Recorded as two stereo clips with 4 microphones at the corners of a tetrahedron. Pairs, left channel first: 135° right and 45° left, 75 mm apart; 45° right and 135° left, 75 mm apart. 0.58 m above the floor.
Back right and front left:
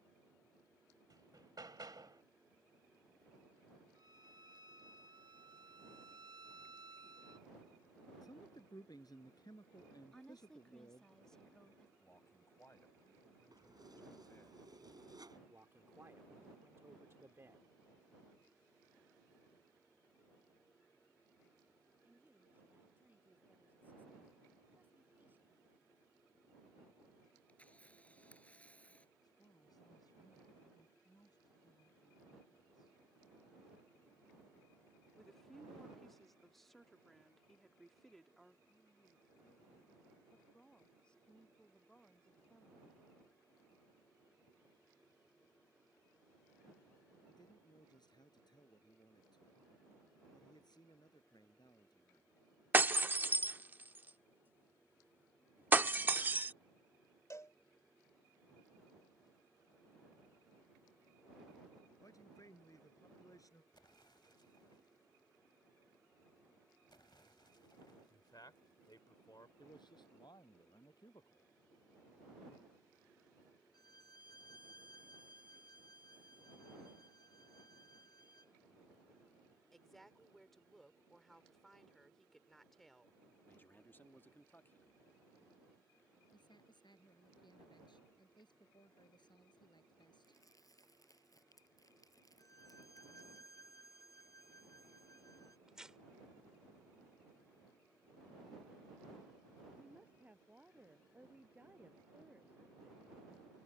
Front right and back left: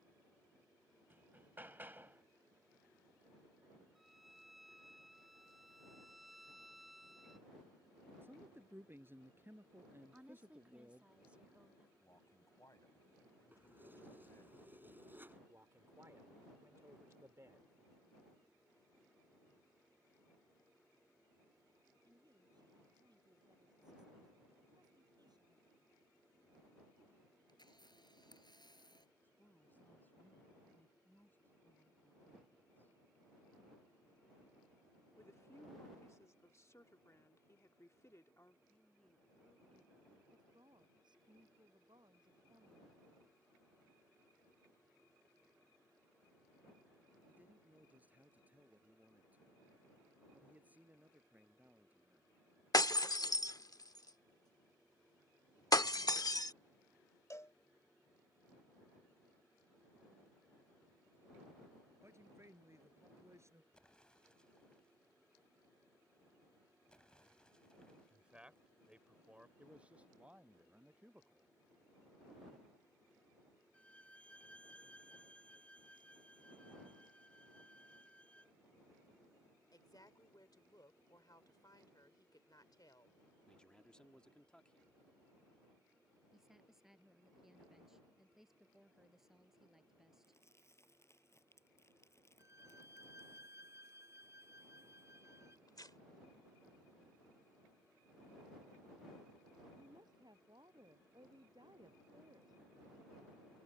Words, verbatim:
Some of the groupings in the chemical and Honestly, physical world... Walking quietly. Walking quietly. Went over to the bed. With a few more pieces of Certabrand, he had refitted our... What's wrong? Can you pull the bar into the camera? He didn't know just how to tell what he wanted to, but he had seen another praying Valentine. Fighting vainly the population of... In fact, they performed... It was just lying there in the cubicle. Exactly where to look or how to find her, he could not tell. Major Anderson was a Kentuckian. He sat beside her on the piano bench and placed before her the songs he liked best. We must have water, or we die of thirst.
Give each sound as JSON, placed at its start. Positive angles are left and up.
{"t": 1.1, "sound": "hammering", "azimuth_deg": 70}
{"t": 4.0, "sound": "a violin", "azimuth_deg": 45}
{"t": 8.2, "sound": "a man speaking", "azimuth_deg": -165}
{"t": 10.1, "sound": "a woman speaking", "azimuth_deg": 160}
{"t": 12.0, "sound": "a man speaking", "azimuth_deg": -85}
{"t": 13.5, "sound": "keys jangling", "azimuth_deg": 70}
{"t": 15.5, "sound": "a man speaking", "azimuth_deg": 90}
{"t": 22.0, "sound": "a woman speaking", "azimuth_deg": 110}
{"t": 27.5, "sound": "a camera shutter", "azimuth_deg": -65}
{"t": 29.2, "sound": "a woman speaking", "azimuth_deg": -110}
{"t": 35.2, "sound": "a woman speaking", "azimuth_deg": -50}
{"t": 38.7, "sound": "a woman speaking", "azimuth_deg": -125}
{"t": 40.3, "sound": "a woman speaking", "azimuth_deg": 145}
{"t": 47.3, "sound": "a man speaking", "azimuth_deg": -155}
{"t": 52.7, "sound": "breaking glass", "azimuth_deg": -20}
{"t": 57.3, "sound": "a cowbell", "azimuth_deg": -90}
{"t": 62.0, "sound": "a man speaking", "azimuth_deg": -175}
{"t": 63.7, "sound": "an explosion", "azimuth_deg": -125}
{"t": 68.1, "sound": "a man speaking", "azimuth_deg": -150}
{"t": 69.6, "sound": "a man speaking", "azimuth_deg": -150}
{"t": 73.7, "sound": "a violin", "azimuth_deg": -120}
{"t": 79.7, "sound": "a woman speaking", "azimuth_deg": -50}
{"t": 83.5, "sound": "a man speaking", "azimuth_deg": -110}
{"t": 86.3, "sound": "a woman speaking", "azimuth_deg": -140}
{"t": 90.2, "sound": "crumpling", "azimuth_deg": -100}
{"t": 92.4, "sound": "a violin", "azimuth_deg": -175}
{"t": 95.7, "sound": "tearing paper", "azimuth_deg": -35}
{"t": 99.8, "sound": "a woman speaking", "azimuth_deg": 115}